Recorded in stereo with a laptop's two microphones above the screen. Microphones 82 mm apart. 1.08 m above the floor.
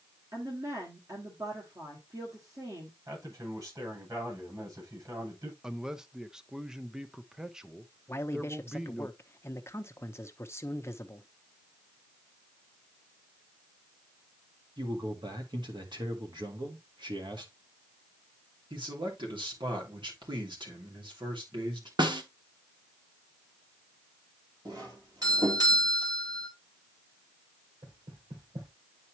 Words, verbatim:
And the men and the butterfly feel the same. Atherton was staring about him as if he found it difficult. Unless the exclusion be perpetual, Wiley Bishop set to no... work, and the consequences were soon visible. You will go back into that terrible jungle? She asked. He selected a spot which pleased him in his first days.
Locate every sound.
0.3 s a woman speaking: 45° right (ahead or behind), 1.8 m
3.1 s a man speaking: 50° right (ahead or behind), 7.5 m
5.6 s a man speaking: 10° right (ahead or behind), 0.7 m
8.1 s a man speaking: 30° left (ahead or behind), 0.9 m
14.8 s a man speaking: 70° right (ahead or behind), 1.8 m
18.7 s a man speaking: 80° right, 2.5 m
22.0 s a snare drum: 70° right (ahead or behind), 1.1 m
24.6 s a doorbell: 55° right (ahead or behind), 2 m
27.8 s knocking: 85° right, 2.5 m